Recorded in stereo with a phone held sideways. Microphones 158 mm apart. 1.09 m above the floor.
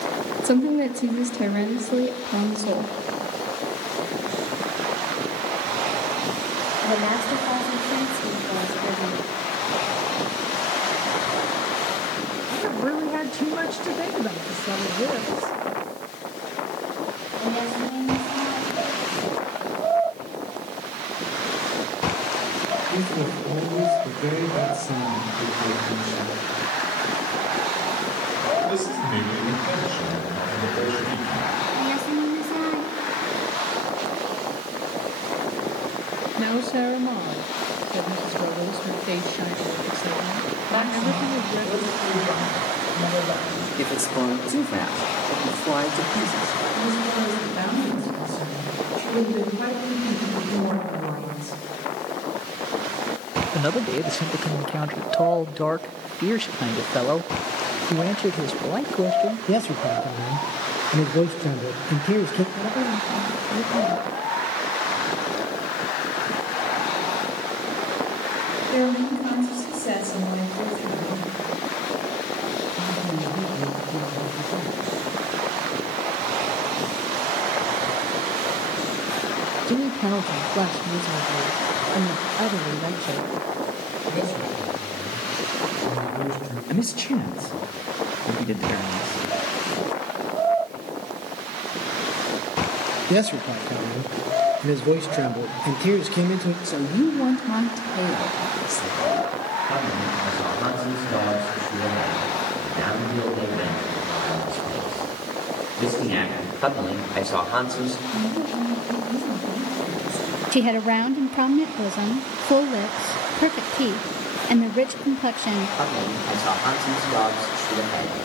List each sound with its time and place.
0.4 s a woman speaking: 80° right, 1.8 m
6.8 s a woman speaking: 45° right (ahead or behind), 2.5 m
12.5 s a woman speaking: 5° left (ahead or behind), 1.2 m
17.4 s a woman speaking: 35° left (ahead or behind), 7.5 m
22.9 s a man speaking: 65° right (ahead or behind), 2.5 m
28.7 s a man speaking: 55° left (ahead or behind), 6.5 m
31.7 s a woman speaking: 75° right (ahead or behind), 3 m
36.4 s a woman speaking: 70° right (ahead or behind), 1.3 m
40.7 s a woman speaking: 30° right (ahead or behind), 4.5 m
43.8 s a man speaking: 15° left (ahead or behind), 2.5 m
46.7 s a woman speaking: 75° left (ahead or behind), 9.5 m
53.5 s a man speaking: centre (ahead or behind), 0.5 m
59.5 s a man speaking: 45° left (ahead or behind), 0.8 m
62.5 s a woman speaking: 25° left (ahead or behind), 1.6 m
68.7 s a woman speaking: 60° left (ahead or behind), 6 m
72.8 s a man speaking: 10° left (ahead or behind), 6 m
79.7 s a woman speaking: 25° right (ahead or behind), 1.0 m
84.1 s a man speaking: 85° left, 5.5 m
86.7 s a man speaking: 60° left (ahead or behind), 1.5 m
93.1 s a man speaking: 85° right, 1.0 m
96.6 s a woman speaking: 25° left (ahead or behind), 1.8 m
99.7 s a man speaking: 55° left (ahead or behind), 8.5 m
106.6 s a man speaking: 5° left (ahead or behind), 3.5 m
108.1 s a woman speaking: 45° right (ahead or behind), 2.5 m
110.5 s a woman speaking: 50° right (ahead or behind), 0.5 m
115.8 s a man speaking: 25° left (ahead or behind), 4 m